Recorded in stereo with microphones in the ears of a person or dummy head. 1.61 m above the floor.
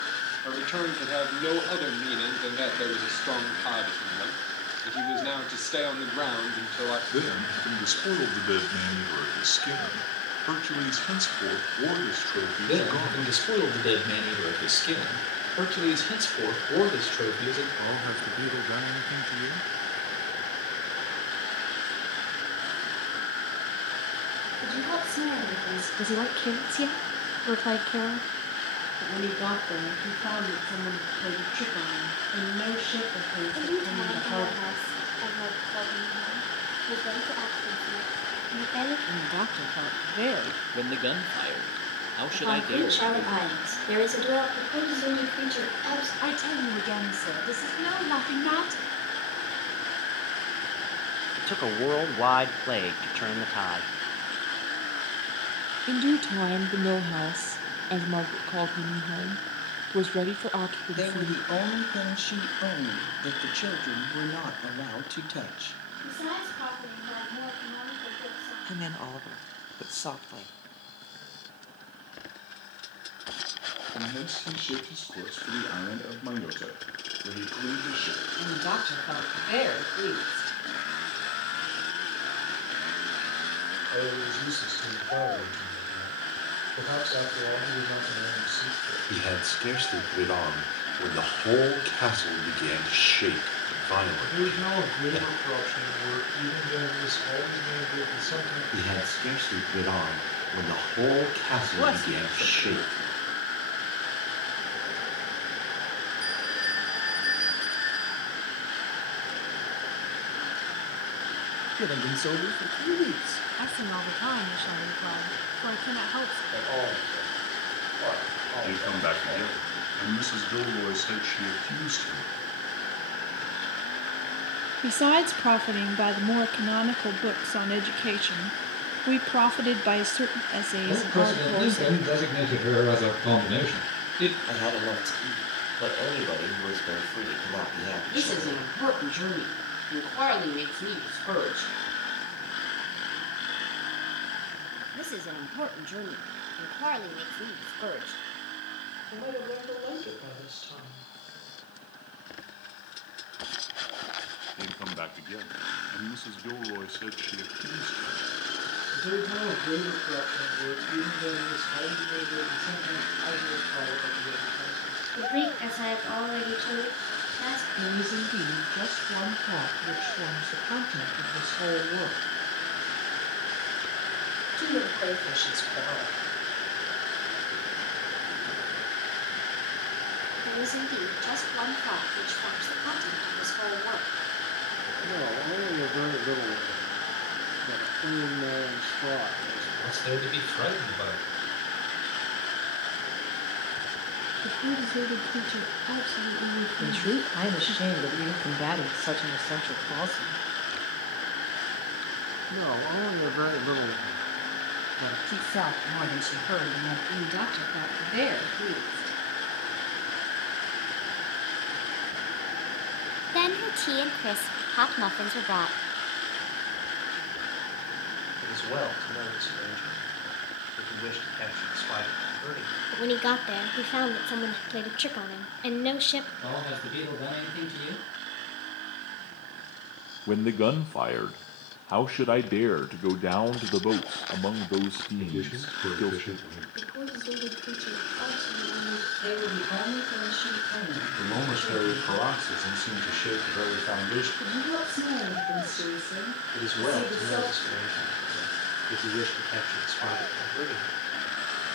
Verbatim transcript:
are returns that have no other meaning than that there was a strong cod in them, and he was now to stay on the ground until I... Then, having despoiled the dead man-eater of his skin, Hercules henceforth wore this trophy as a garment. Then, having despoiled the dead man-eater of his skin, Hercules henceforth wore this trophy as a... Oh, has the beetle done anything to you? Did you help Samantha, please? Does he like kids yet? Replied Carol. But when he got there, he found that someone played a trick on him, and no ship of his had come into harbor. And the doctor felt very... When the gun fired, how should I dare? On Charlotte Islands, there is a dwell, the greatest living creature ever... I tell you again, sir, this is no laughing matter. It took a worldwide plague to turn the tide. In due time, the mill house, as Margaret called her new home, was ready for occupancy. They were the only things she owned that the children were not allowed to touch. Besides property involved more economical goods. Come in, Oliver, but softly. And hence he shaped his course for the island of Mayotta, where he cleaned his ship. And the doctor felt very pleased. Oh, it was useless to inquire into him. Perhaps after all he was not the man to seek for. He had scarcely put it on when the whole castle began to shake violently. There was now a greater corruption at work, even than this always made with something. He had scarcely put it on when the whole castle what? began to shake. You haven't been sober for three weeks. I sing all the time, Michelle replied, for I cannot help it. At all. What? They come back together, and Missus Gilroy said she accused him. Besides profiting by the more canonical books on education, we profited by certain essays and articles. Lincoln designated her as a combination. It I had enough to eat, but anybody who was very free could not be happy. This is an important journey. And quarreling makes me discouraged. This is an important journey, and quarreling makes me discouraged. You might have learned to like it by this time. They come back together, and Missus Gilroy said she accused him. There is now a greater corruption where even though this highly debated and sometimes ideal power of the education. The Greek, as I have already told, there is indeed just one thought which forms the content of this whole work. Two little crayfishes quarrel. There is indeed just one thought which forms the content of this whole work. No, only a very little of it. But a plain man's thought. What's there to be frightened about? The poor deserted creature absolutely refused. In truth, I am ashamed of even combating such an essential falsehood. No, only a very little of it. But he felt more than she heard, and that the doctor felt very pleased. Then her tea and crisp hot muffins were brought. It was well to know the stranger, if he wished to capture the spider. But when he got there, he found that someone had played a trick on him, and no ship... Oh, has the beetle done anything to you? When the gun fired, how should I dare to go down to the boats among those fiends? The poor deserted creature absolutely... They were the only things she owned. The momentary paroxysm seemed to shake the very foundation. Could you help smelling them, seriously? It is well to know the stranger, if you wish to capture the spider by hurting it.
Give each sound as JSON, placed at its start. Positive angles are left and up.
{"t": 0.4, "sound": "a man speaking", "side_deg": 5, "distance_m": 2.0}
{"t": 7.1, "sound": "a man speaking", "side_deg": 80, "distance_m": 2.0}
{"t": 12.7, "sound": "a man speaking", "side_deg": 35, "distance_m": 2.5}
{"t": 17.8, "sound": "a man speaking", "side_deg": -60, "distance_m": 0.7}
{"t": 24.6, "sound": "a woman speaking", "side_deg": -50, "distance_m": 3.5}
{"t": 26.0, "sound": "a woman speaking", "side_deg": 20, "distance_m": 1.1}
{"t": 29.0, "sound": "a woman speaking", "side_deg": 5, "distance_m": 2.0}
{"t": 33.5, "sound": "a woman speaking", "side_deg": -5, "distance_m": 1.8}
{"t": 39.1, "sound": "a woman speaking", "side_deg": -35, "distance_m": 0.6}
{"t": 40.7, "sound": "a man speaking", "side_deg": -35, "distance_m": 0.6}
{"t": 42.3, "sound": "a woman speaking", "side_deg": -50, "distance_m": 2.5}
{"t": 44.6, "sound": "a woman speaking", "side_deg": -30, "distance_m": 5.0}
{"t": 46.2, "sound": "a woman speaking", "side_deg": 65, "distance_m": 1.2}
{"t": 51.4, "sound": "a man speaking", "side_deg": 10, "distance_m": 0.5}
{"t": 55.9, "sound": "a woman speaking", "side_deg": -30, "distance_m": 0.6}
{"t": 61.0, "sound": "a woman speaking", "side_deg": 80, "distance_m": 1.5}
{"t": 66.0, "sound": "a woman speaking", "side_deg": -40, "distance_m": 4.5}
{"t": 68.6, "sound": "a woman speaking", "side_deg": 15, "distance_m": 0.7}
{"t": 73.9, "sound": "a man speaking", "side_deg": 20, "distance_m": 1.6}
{"t": 78.4, "sound": "a woman speaking", "side_deg": 45, "distance_m": 5.0}
{"t": 83.9, "sound": "a man speaking", "side_deg": -55, "distance_m": 3.0}
{"t": 89.1, "sound": "a man speaking", "side_deg": 65, "distance_m": 3.0}
{"t": 94.2, "sound": "a man speaking", "side_deg": 40, "distance_m": 5.5}
{"t": 98.7, "sound": "a man speaking", "side_deg": -50, "distance_m": 1.7}
{"t": 101.8, "sound": "a man speaking", "side_deg": 65, "distance_m": 1.7}
{"t": 106.2, "sound": "a bell", "side_deg": -10, "distance_m": 8.5}
{"t": 111.8, "sound": "a man speaking", "side_deg": 50, "distance_m": 1.0}
{"t": 113.6, "sound": "a woman speaking", "side_deg": -60, "distance_m": 0.6}
{"t": 116.5, "sound": "a man speaking", "side_deg": -30, "distance_m": 5.0}
{"t": 118.6, "sound": "a man speaking", "side_deg": 75, "distance_m": 3.5}
{"t": 124.8, "sound": "a woman speaking", "side_deg": -40, "distance_m": 0.5}
{"t": 130.9, "sound": "a man speaking", "side_deg": -30, "distance_m": 7.5}
{"t": 134.5, "sound": "a man speaking", "side_deg": 20, "distance_m": 3.0}
{"t": 138.1, "sound": "a woman speaking", "side_deg": -10, "distance_m": 8.5}
{"t": 144.9, "sound": "a woman speaking", "side_deg": -40, "distance_m": 0.6}
{"t": 149.1, "sound": "a woman speaking", "side_deg": -45, "distance_m": 2.5}
{"t": 154.6, "sound": "a man speaking", "side_deg": 20, "distance_m": 0.7}
{"t": 158.9, "sound": "a man speaking", "side_deg": -20, "distance_m": 6.0}
{"t": 165.2, "sound": "a woman speaking", "side_deg": -25, "distance_m": 8.0}
{"t": 167.8, "sound": "a woman speaking", "side_deg": -50, "distance_m": 1.2}
{"t": 174.6, "sound": "a woman speaking", "side_deg": 20, "distance_m": 4.0}
{"t": 180.4, "sound": "a woman speaking", "side_deg": -85, "distance_m": 1.9}
{"t": 185.0, "sound": "a man speaking", "side_deg": -40, "distance_m": 1.2}
{"t": 189.8, "sound": "a man speaking", "side_deg": 35, "distance_m": 7.0}
{"t": 194.4, "sound": "a woman speaking", "side_deg": -70, "distance_m": 1.6}
{"t": 196.8, "sound": "a man speaking", "side_deg": -5, "distance_m": 1.3}
{"t": 202.5, "sound": "a man speaking", "side_deg": -80, "distance_m": 0.6}
{"t": 205.3, "sound": "a woman speaking", "side_deg": 65, "distance_m": 1.4}
{"t": 207.1, "sound": "a woman speaking", "side_deg": -50, "distance_m": 1.5}
{"t": 213.3, "sound": "a woman speaking", "side_deg": 45, "distance_m": 0.8}
{"t": 218.4, "sound": "a man speaking", "side_deg": 15, "distance_m": 5.0}
{"t": 222.9, "sound": "a woman speaking", "side_deg": 30, "distance_m": 1.1}
{"t": 226.4, "sound": "a man speaking", "side_deg": 30, "distance_m": 7.0}
{"t": 230.3, "sound": "a man speaking", "side_deg": 45, "distance_m": 0.5}
{"t": 235.2, "sound": "a man speaking", "side_deg": 10, "distance_m": 8.0}
{"t": 236.8, "sound": "a woman speaking", "side_deg": 75, "distance_m": 5.0}
{"t": 239.2, "sound": "a woman speaking", "side_deg": 45, "distance_m": 6.5}
{"t": 241.2, "sound": "a man speaking", "side_deg": 20, "distance_m": 7.5}
{"t": 244.4, "sound": "a woman speaking", "side_deg": -40, "distance_m": 3.0}
{"t": 246.5, "sound": "a man speaking", "side_deg": 20, "distance_m": 7.0}